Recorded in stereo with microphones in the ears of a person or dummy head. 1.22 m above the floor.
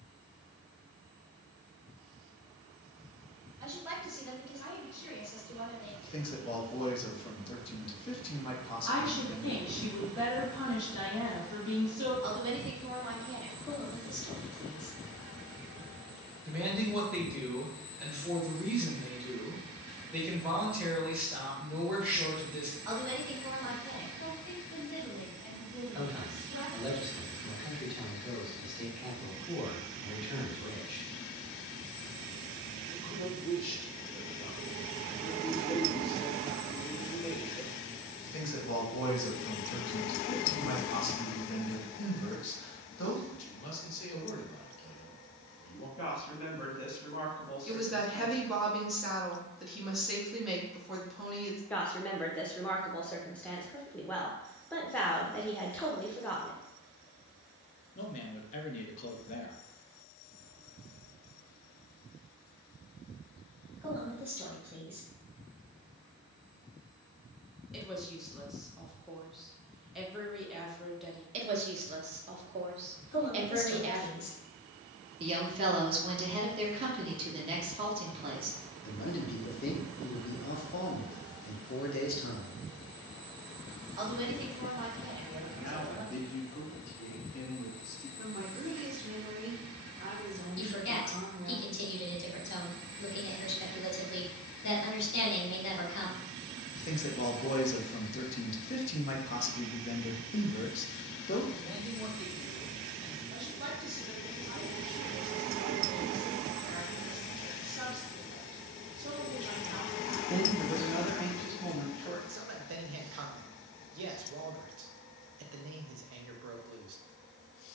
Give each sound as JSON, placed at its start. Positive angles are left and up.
{"t": 3.6, "sound": "a woman speaking", "side_deg": -20, "distance_m": 0.9}
{"t": 6.0, "sound": "a man speaking", "side_deg": 25, "distance_m": 0.7}
{"t": 8.8, "sound": "a woman speaking", "side_deg": 20, "distance_m": 1.1}
{"t": 12.2, "sound": "a woman speaking", "side_deg": -30, "distance_m": 1.1}
{"t": 13.6, "sound": "a woman speaking", "side_deg": 20, "distance_m": 0.9}
{"t": 16.4, "sound": "a man speaking", "side_deg": -5, "distance_m": 1.2}
{"t": 22.9, "sound": "a woman speaking", "side_deg": -20, "distance_m": 1.2}
{"t": 24.2, "sound": "a woman speaking", "side_deg": 85, "distance_m": 1.1}
{"t": 25.9, "sound": "a man speaking", "side_deg": -5, "distance_m": 1.2}
{"t": 32.9, "sound": "a man speaking", "side_deg": 40, "distance_m": 0.7}
{"t": 38.2, "sound": "a man speaking", "side_deg": 70, "distance_m": 1.3}
{"t": 43.3, "sound": "a man speaking", "side_deg": 45, "distance_m": 0.9}
{"t": 46.0, "sound": "a woman speaking", "side_deg": 65, "distance_m": 1.4}
{"t": 47.7, "sound": "a woman speaking", "side_deg": 0, "distance_m": 0.8}
{"t": 51.7, "sound": "a woman speaking", "side_deg": 5, "distance_m": 0.5}
{"t": 58.0, "sound": "a man speaking", "side_deg": 40, "distance_m": 0.6}
{"t": 63.8, "sound": "a woman speaking", "side_deg": -10, "distance_m": 1.4}
{"t": 67.7, "sound": "a woman speaking", "side_deg": -5, "distance_m": 0.6}
{"t": 71.3, "sound": "a woman speaking", "side_deg": -40, "distance_m": 0.6}
{"t": 73.1, "sound": "a woman speaking", "side_deg": 55, "distance_m": 1.1}
{"t": 75.2, "sound": "a woman speaking", "side_deg": -30, "distance_m": 0.6}
{"t": 78.8, "sound": "a man speaking", "side_deg": 45, "distance_m": 0.6}
{"t": 84.0, "sound": "a woman speaking", "side_deg": -25, "distance_m": 0.7}
{"t": 85.4, "sound": "a man speaking", "side_deg": 80, "distance_m": 1.1}
{"t": 88.2, "sound": "a woman speaking", "side_deg": -35, "distance_m": 0.6}
{"t": 90.6, "sound": "a woman speaking", "side_deg": 55, "distance_m": 1.3}
{"t": 96.8, "sound": "a man speaking", "side_deg": 35, "distance_m": 0.6}
{"t": 101.5, "sound": "a man speaking", "side_deg": 15, "distance_m": 0.8}
{"t": 103.3, "sound": "a woman speaking", "side_deg": -25, "distance_m": 1.2}
{"t": 110.3, "sound": "a man speaking", "side_deg": 10, "distance_m": 0.7}
{"t": 112.3, "sound": "a man speaking", "side_deg": -75, "distance_m": 0.6}